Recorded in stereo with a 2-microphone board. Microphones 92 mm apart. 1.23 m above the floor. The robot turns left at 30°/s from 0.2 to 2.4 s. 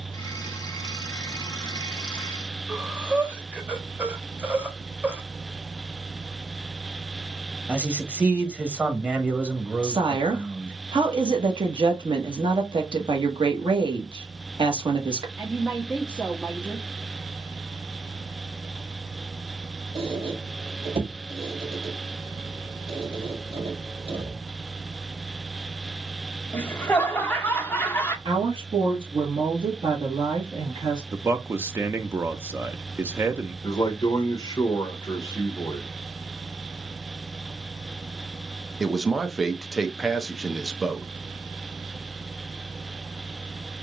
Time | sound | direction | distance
2.7 | breathing | 20° right (ahead or behind) | 1.1 m
7.7 | a man speaking | 20° right (ahead or behind) | 1.2 m
9.8 | a woman speaking | 60° right (ahead or behind) | 1.2 m
15.4 | a woman speaking | 10° right (ahead or behind) | 1.0 m
19.9 | a squeak | 75° right (ahead or behind) | 2.5 m
26.5 | laughter | 20° left (ahead or behind) | 1.1 m
28.2 | a woman speaking | 70° right (ahead or behind) | 1.3 m
31.1 | a man speaking | 25° right (ahead or behind) | 0.6 m
33.6 | a man speaking | 50° left (ahead or behind) | 0.9 m
38.8 | a man speaking | centre (ahead or behind) | 0.8 m